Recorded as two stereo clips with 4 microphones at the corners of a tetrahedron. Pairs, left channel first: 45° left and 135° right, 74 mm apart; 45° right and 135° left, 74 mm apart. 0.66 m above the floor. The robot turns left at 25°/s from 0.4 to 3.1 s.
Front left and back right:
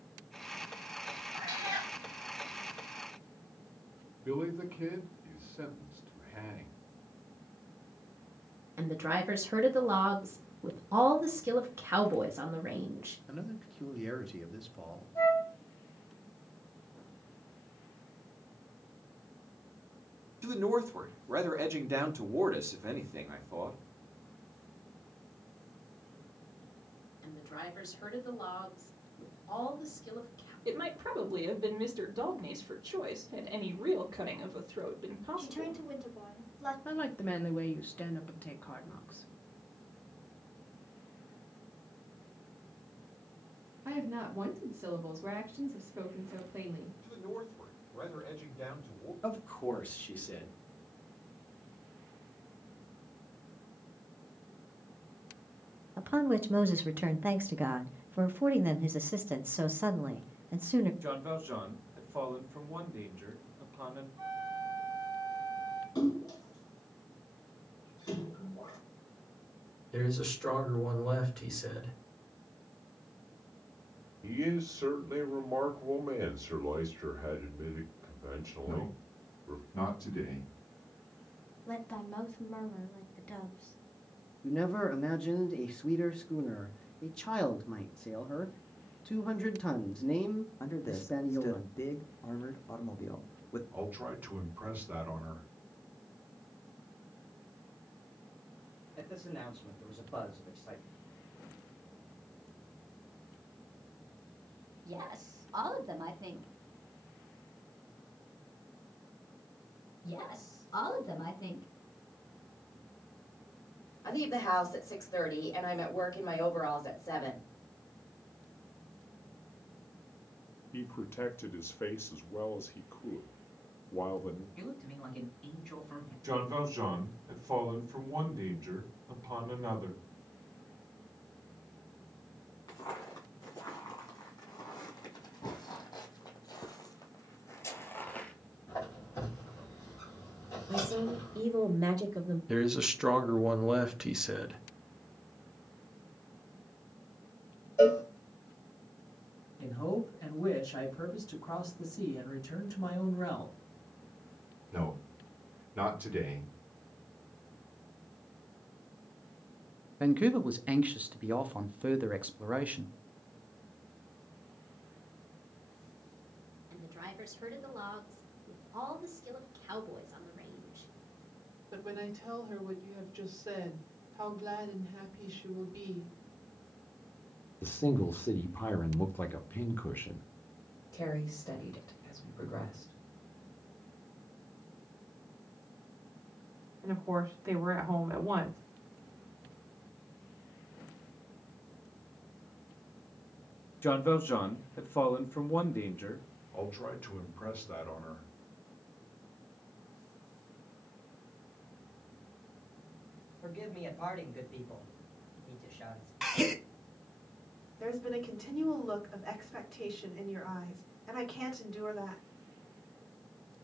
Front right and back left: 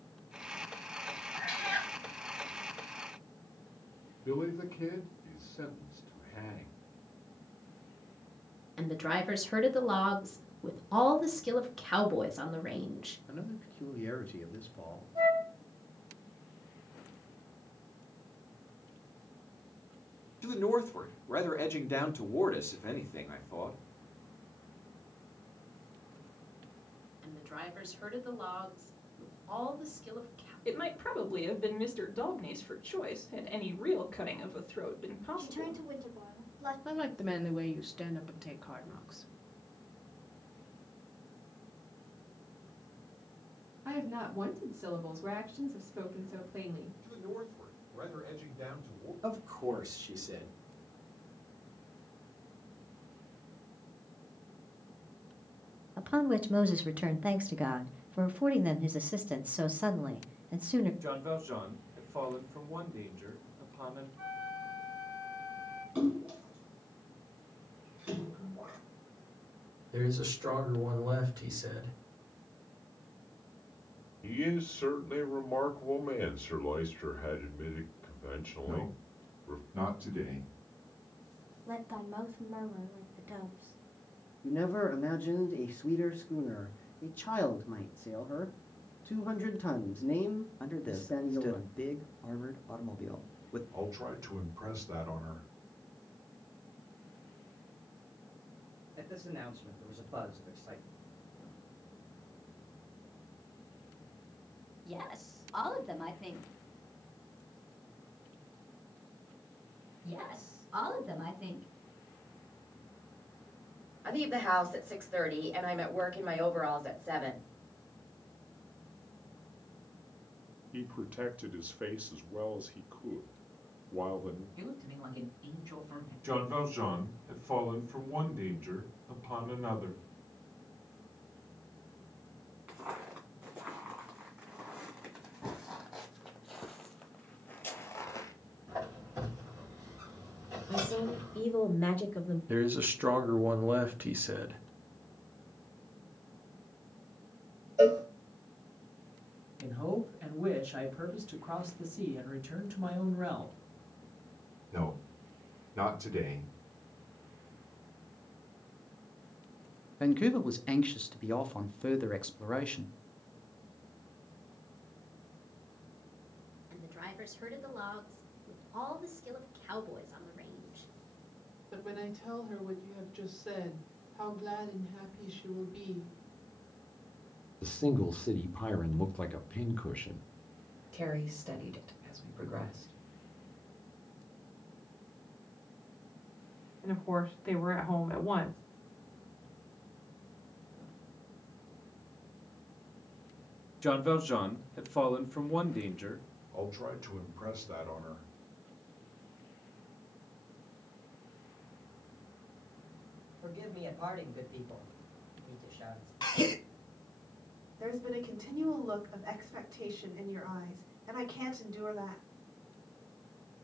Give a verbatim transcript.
Billy the Kid is sentenced to hang. And the drivers herded the logs with all the skill of cowboys on the range. Another peculiarity of this fall. To the northward, rather edging down toward us, if anything, I thought. And the drivers herded the logs with all the skill of cowboys. It might probably have been Mister Daubney's for choice, had any real cutting of a throat been possible. She turned to Winterbottom. I like the manly way you stand up and take hard knocks. I have not once in syllables where actions have spoken so plainly. To the northward, rather edging down toward... Of course, she said. Upon which Moses returned thanks to God for affording them his assistance so suddenly, and sooner... Jean Valjean had fallen from one danger upon an... There is a stronger one left, he said. He is certainly a remarkable man, Sir Leicester had admitted conventionally. No, not today. Let thy mouth murmur like the doves. You never imagined a sweeter schooner. A child might sail her. Two hundred tons, name under this still a big armored automobile. With I'll try to impress that on her. At this announcement, there was a buzz of excitement. Yes, all of them, I think. Yes, all of them, I think. I leave the house at six thirty, and I'm at work in my overalls at seven. He protected his face as well as he could, while the... He looked to me like an angel from heaven. Jean Valjean had fallen from one danger upon another. I sing evil magic of the... There is a stronger one left, he said. In hope and wish I purpose to cross the sea and return to my own realm. No, not today. Vancouver was anxious to be off on further exploration. And the drivers herded the logs with all the skill of cowboys on the range. But when I tell her what you have just said, how glad and happy she will be. The single city Pyron looked like a pincushion. Terry studied it as we progressed. And of course, they were at home at once. Jean Valjean had fallen from one danger. I'll try to impress that on her. Forgive me at parting, good people. Nita shouts. There's been a continual look of expectation in your eyes, and I can't endure that.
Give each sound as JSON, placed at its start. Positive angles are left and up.
{"t": 1.3, "sound": "a cat meowing", "azimuth_deg": -145, "distance_m": 2.0}
{"t": 4.2, "sound": "a man speaking", "azimuth_deg": -75, "distance_m": 1.0}
{"t": 8.8, "sound": "a woman speaking", "azimuth_deg": -130, "distance_m": 0.8}
{"t": 13.3, "sound": "a man speaking", "azimuth_deg": -50, "distance_m": 0.8}
{"t": 15.2, "sound": "a flute", "azimuth_deg": 105, "distance_m": 4.0}
{"t": 20.4, "sound": "a man speaking", "azimuth_deg": -90, "distance_m": 0.9}
{"t": 27.2, "sound": "a woman speaking", "azimuth_deg": 70, "distance_m": 2.0}
{"t": 30.6, "sound": "a woman speaking", "azimuth_deg": -115, "distance_m": 1.6}
{"t": 35.4, "sound": "a woman speaking", "azimuth_deg": 140, "distance_m": 2.0}
{"t": 36.9, "sound": "a woman speaking", "azimuth_deg": 55, "distance_m": 0.8}
{"t": 43.9, "sound": "a woman speaking", "azimuth_deg": 180, "distance_m": 1.4}
{"t": 47.0, "sound": "a man speaking", "azimuth_deg": 115, "distance_m": 3.0}
{"t": 49.2, "sound": "a man speaking", "azimuth_deg": 110, "distance_m": 1.1}
{"t": 56.0, "sound": "a woman speaking", "azimuth_deg": -175, "distance_m": 0.6}
{"t": 61.0, "sound": "a man speaking", "azimuth_deg": 175, "distance_m": 1.1}
{"t": 64.2, "sound": "a flute", "azimuth_deg": -155, "distance_m": 2.5}
{"t": 66.0, "sound": "a splash", "azimuth_deg": 70, "distance_m": 3.5}
{"t": 69.9, "sound": "a man speaking", "azimuth_deg": 125, "distance_m": 2.5}
{"t": 74.2, "sound": "a man speaking", "azimuth_deg": -110, "distance_m": 1.8}
{"t": 78.7, "sound": "a man speaking", "azimuth_deg": 70, "distance_m": 4.0}
{"t": 81.7, "sound": "a woman speaking", "azimuth_deg": 105, "distance_m": 1.3}
{"t": 84.4, "sound": "a man speaking", "azimuth_deg": -25, "distance_m": 0.6}
{"t": 90.6, "sound": "a man speaking", "azimuth_deg": 15, "distance_m": 0.7}
{"t": 93.7, "sound": "a man speaking", "azimuth_deg": 165, "distance_m": 1.4}
{"t": 99.0, "sound": "a man speaking", "azimuth_deg": 120, "distance_m": 2.0}
{"t": 104.8, "sound": "a woman speaking", "azimuth_deg": -135, "distance_m": 1.0}
{"t": 110.0, "sound": "a woman speaking", "azimuth_deg": 70, "distance_m": 3.5}
{"t": 114.0, "sound": "a woman speaking", "azimuth_deg": 75, "distance_m": 2.0}
{"t": 120.7, "sound": "a man speaking", "azimuth_deg": 75, "distance_m": 0.6}
{"t": 124.6, "sound": "a man speaking", "azimuth_deg": 125, "distance_m": 3.0}
{"t": 126.2, "sound": "a man speaking", "azimuth_deg": -165, "distance_m": 2.0}
{"t": 132.7, "sound": "footsteps", "azimuth_deg": 70, "distance_m": 3.5}
{"t": 138.7, "sound": "a squeak", "azimuth_deg": 90, "distance_m": 3.5}
{"t": 140.7, "sound": "a woman speaking", "azimuth_deg": -110, "distance_m": 1.6}
{"t": 142.5, "sound": "a man speaking", "azimuth_deg": 150, "distance_m": 0.6}
{"t": 147.8, "sound": "a cowbell", "azimuth_deg": 95, "distance_m": 3.5}
{"t": 149.6, "sound": "a man speaking", "azimuth_deg": 75, "distance_m": 3.5}
{"t": 154.7, "sound": "a man speaking", "azimuth_deg": 160, "distance_m": 2.0}
{"t": 160.0, "sound": "a man speaking", "azimuth_deg": -95, "distance_m": 0.5}
{"t": 166.7, "sound": "a woman speaking", "azimuth_deg": -175, "distance_m": 1.6}
{"t": 171.7, "sound": "a woman speaking", "azimuth_deg": -145, "distance_m": 2.5}
{"t": 177.6, "sound": "a man speaking", "azimuth_deg": 10, "distance_m": 0.8}
{"t": 180.9, "sound": "a woman speaking", "azimuth_deg": 85, "distance_m": 4.0}
{"t": 186.8, "sound": "a woman speaking", "azimuth_deg": -115, "distance_m": 1.6}
{"t": 193.8, "sound": "a man speaking", "azimuth_deg": 40, "distance_m": 0.5}
{"t": 196.5, "sound": "a man speaking", "azimuth_deg": 110, "distance_m": 1.4}
{"t": 203.4, "sound": "a man speaking", "azimuth_deg": 120, "distance_m": 2.5}
{"t": 206.2, "sound": "a gasp", "azimuth_deg": -50, "distance_m": 0.9}
{"t": 207.8, "sound": "a woman speaking", "azimuth_deg": 130, "distance_m": 2.0}